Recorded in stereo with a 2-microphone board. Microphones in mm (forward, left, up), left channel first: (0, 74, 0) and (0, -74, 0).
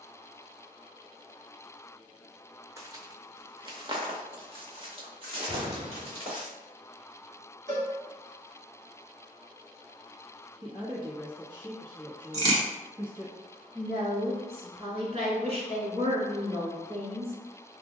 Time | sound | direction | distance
2.8 | footsteps | 20° right (ahead or behind) | 0.6 m
5.5 | an explosion | 40° right (ahead or behind) | 1.0 m
7.7 | a cowbell | 55° right (ahead or behind) | 1.5 m
10.6 | a woman speaking | 30° right (ahead or behind) | 1.4 m
12.3 | a crack | 20° left (ahead or behind) | 1.7 m
13.8 | a woman speaking | 40° right (ahead or behind) | 1.3 m